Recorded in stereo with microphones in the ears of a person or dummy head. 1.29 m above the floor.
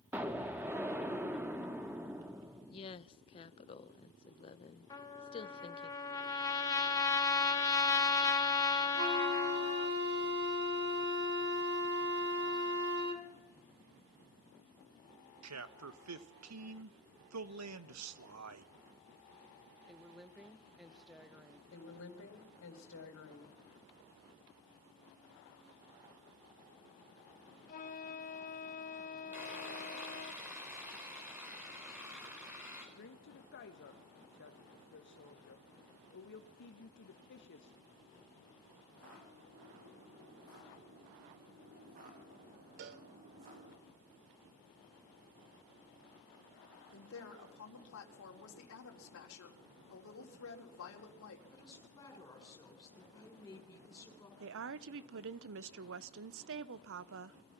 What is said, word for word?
Yes, capital, answered Levin, still thinking. Chapter fifteen, The Landslide. They were limping and staggering. They were limping and staggering. Bring to the Kaiser, shouted the first soldier, who will feed you to the fishes. And there, upon the platform, was the Atom Smasher, a little thread of violet light. Let us flatter ourselves that I may be the survivor. They are to be put into Mister Weston's stable, Papa.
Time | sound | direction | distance
0.1 | an explosion | 5° right (ahead or behind) | 1.5 m
2.7 | a woman speaking | 35° left (ahead or behind) | 1.0 m
4.9 | a trumpet | 25° left (ahead or behind) | 1.8 m
8.9 | a flute | 50° right (ahead or behind) | 4 m
15.4 | a man speaking | 80° right | 1.4 m
19.9 | a woman speaking | 10° right (ahead or behind) | 1.2 m
21.7 | a woman speaking | 65° left (ahead or behind) | 4 m
27.7 | a flute | 50° left (ahead or behind) | 1.1 m
29.3 | sawing | 15° right (ahead or behind) | 5.5 m
33.0 | a woman speaking | 50° left (ahead or behind) | 1.6 m
38.9 | footsteps | 60° right (ahead or behind) | 8 m
42.8 | a cowbell | 45° right (ahead or behind) | 0.6 m
46.9 | a woman speaking | 65° left (ahead or behind) | 3.5 m
51.5 | a woman speaking | 25° left (ahead or behind) | 5 m
54.4 | a woman speaking | 65° right (ahead or behind) | 0.8 m